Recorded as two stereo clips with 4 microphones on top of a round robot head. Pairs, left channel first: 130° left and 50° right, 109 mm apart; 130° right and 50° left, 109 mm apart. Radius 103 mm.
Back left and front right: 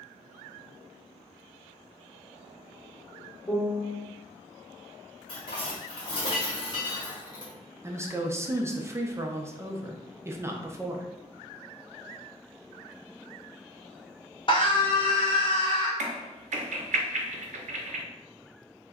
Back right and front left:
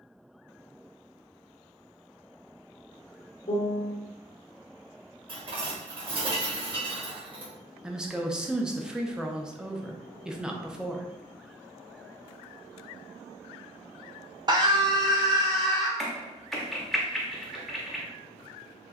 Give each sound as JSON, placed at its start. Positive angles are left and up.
{"t": 3.5, "sound": "a piano", "azimuth_deg": -155, "distance_m": 0.9}
{"t": 5.3, "sound": "dishes clattering", "azimuth_deg": 90, "distance_m": 1.6}
{"t": 7.8, "sound": "a woman speaking", "azimuth_deg": -25, "distance_m": 0.6}
{"t": 14.5, "sound": "a scream", "azimuth_deg": 95, "distance_m": 1.2}
{"t": 16.0, "sound": "a crack", "azimuth_deg": -45, "distance_m": 0.6}